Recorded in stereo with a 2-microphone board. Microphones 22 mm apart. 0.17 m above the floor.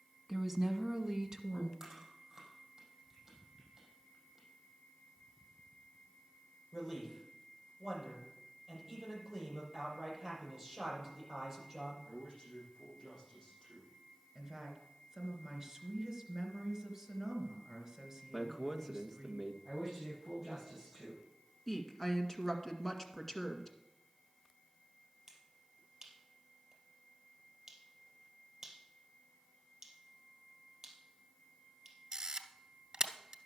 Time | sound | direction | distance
0.3 | a woman speaking | 5° right (ahead or behind) | 1.2 m
1.8 | chewing | 15° right (ahead or behind) | 5 m
6.7 | a man speaking | 10° right (ahead or behind) | 6.5 m
12.1 | a man speaking | 10° left (ahead or behind) | 6.5 m
14.3 | a woman speaking | 20° right (ahead or behind) | 3 m
18.3 | a man speaking | 15° left (ahead or behind) | 1.6 m
19.6 | a man speaking | 15° right (ahead or behind) | 6.5 m
21.7 | a woman speaking | 15° left (ahead or behind) | 1.9 m
25.3 | a finger snap | 20° right (ahead or behind) | 2.5 m
32.1 | a camera shutter | 40° right (ahead or behind) | 1.1 m